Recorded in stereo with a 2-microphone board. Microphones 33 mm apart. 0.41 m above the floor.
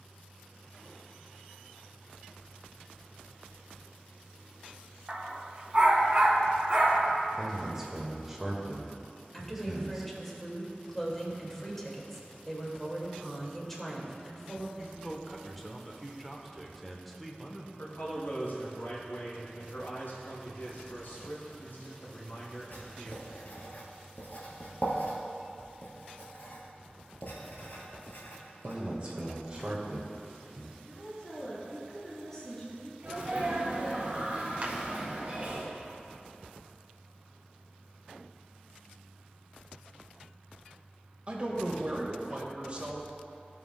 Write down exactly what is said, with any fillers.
After being furnished with food, clothing, and free tickets, they went forward in high in triumph and full of it. Go cut yourself a few chopsticks and sleep under. Her color rose in a bright way, and her eyes clung to his for a swift instant of reminder and appeal. Violence fell sharply. I don't know where to find herself.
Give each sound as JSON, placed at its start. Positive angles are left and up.
{"t": 5.1, "sound": "a dog barking", "side_deg": -35, "distance_m": 0.9}
{"t": 7.4, "sound": "a man speaking", "side_deg": -10, "distance_m": 1.5}
{"t": 9.3, "sound": "a woman speaking", "side_deg": 5, "distance_m": 1.7}
{"t": 14.8, "sound": "a man speaking", "side_deg": 5, "distance_m": 0.9}
{"t": 17.8, "sound": "a man speaking", "side_deg": 75, "distance_m": 3.0}
{"t": 22.7, "sound": "writing", "side_deg": 65, "distance_m": 2.0}
{"t": 28.6, "sound": "a man speaking", "side_deg": -30, "distance_m": 1.5}
{"t": 30.8, "sound": "a woman speaking", "side_deg": 15, "distance_m": 2.5}
{"t": 33.0, "sound": "a sneeze", "side_deg": -45, "distance_m": 1.7}
{"t": 34.6, "sound": "a clap", "side_deg": -45, "distance_m": 0.9}
{"t": 41.3, "sound": "a woman speaking", "side_deg": -40, "distance_m": 1.5}